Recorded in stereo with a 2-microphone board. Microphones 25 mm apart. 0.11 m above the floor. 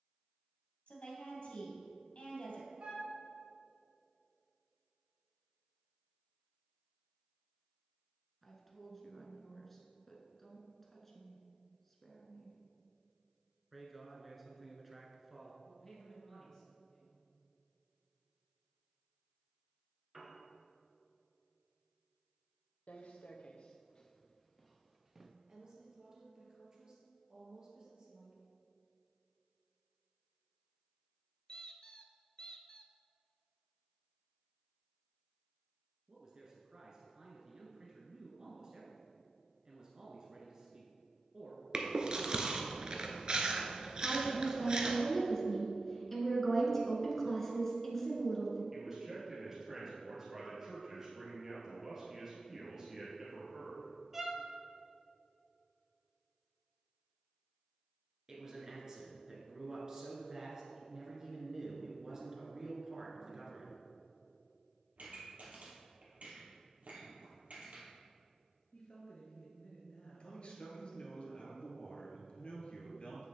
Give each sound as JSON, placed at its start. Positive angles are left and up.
{"t": 0.9, "sound": "a woman speaking", "side_deg": 50, "distance_m": 2.5}
{"t": 2.8, "sound": "a flute", "side_deg": -55, "distance_m": 2.0}
{"t": 8.4, "sound": "a woman speaking", "side_deg": 5, "distance_m": 1.1}
{"t": 13.7, "sound": "a man speaking", "side_deg": 0, "distance_m": 1.2}
{"t": 15.7, "sound": "a man speaking", "side_deg": 5, "distance_m": 1.9}
{"t": 20.1, "sound": "a piano", "side_deg": -10, "distance_m": 1.8}
{"t": 22.9, "sound": "footsteps", "side_deg": 65, "distance_m": 1.0}
{"t": 25.5, "sound": "a woman speaking", "side_deg": -30, "distance_m": 2.5}
{"t": 31.5, "sound": "a squeak", "side_deg": 30, "distance_m": 0.6}
{"t": 36.1, "sound": "a man speaking", "side_deg": -25, "distance_m": 1.1}
{"t": 41.7, "sound": "chewing", "side_deg": -35, "distance_m": 0.9}
{"t": 44.0, "sound": "a woman speaking", "side_deg": 10, "distance_m": 1.6}
{"t": 48.7, "sound": "a man speaking", "side_deg": -15, "distance_m": 1.9}
{"t": 54.1, "sound": "a violin", "side_deg": -15, "distance_m": 1.0}
{"t": 58.3, "sound": "a man speaking", "side_deg": -25, "distance_m": 1.9}
{"t": 65.0, "sound": "a pop", "side_deg": -65, "distance_m": 2.5}
{"t": 68.7, "sound": "a woman speaking", "side_deg": 45, "distance_m": 1.5}
{"t": 70.2, "sound": "a man speaking", "side_deg": 45, "distance_m": 2.0}